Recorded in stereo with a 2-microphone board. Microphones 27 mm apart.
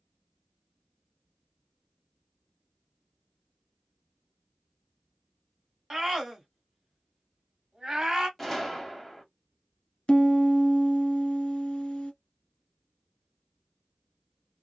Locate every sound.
5.9 s a scream: 10° right (ahead or behind), 1.6 m; by 8.3 s 25° right (ahead or behind), 1.0 m
8.4 s a gunshot: 5° left (ahead or behind), 0.9 m
10.1 s a piano: 45° left (ahead or behind), 1.5 m